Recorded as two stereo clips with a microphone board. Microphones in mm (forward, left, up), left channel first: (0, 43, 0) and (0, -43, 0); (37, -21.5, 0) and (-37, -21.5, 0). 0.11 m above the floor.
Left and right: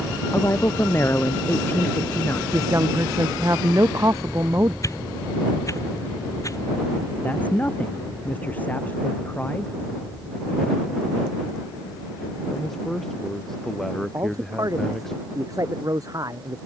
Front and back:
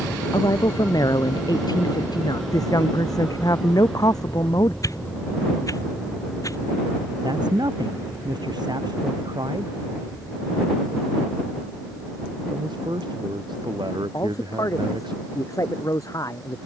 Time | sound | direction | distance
0.3 | a woman speaking | 30° left | ?
2.5 | a woman speaking | 35° right | ?
4.8 | a whoosh | 40° left | ?
7.2 | a man speaking | 160° left | ?
12.5 | a man speaking | 175° left | ?
14.1 | a man speaking | 45° right | ?